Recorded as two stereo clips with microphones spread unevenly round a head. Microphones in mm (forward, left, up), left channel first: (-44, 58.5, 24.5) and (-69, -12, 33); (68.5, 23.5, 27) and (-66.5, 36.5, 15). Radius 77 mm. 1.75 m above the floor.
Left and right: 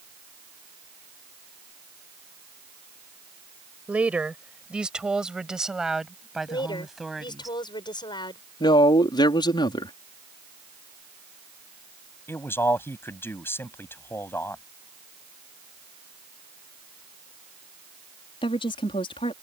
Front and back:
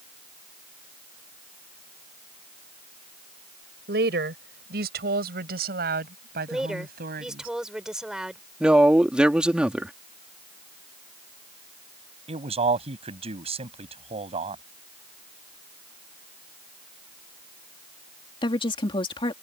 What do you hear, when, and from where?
3.9 s a woman speaking: straight behind; by 7.5 s 165° left
6.5 s a woman speaking: 90° left
8.6 s a man speaking: 90° left
12.3 s a man speaking: 130° left
18.4 s a woman speaking: 45° left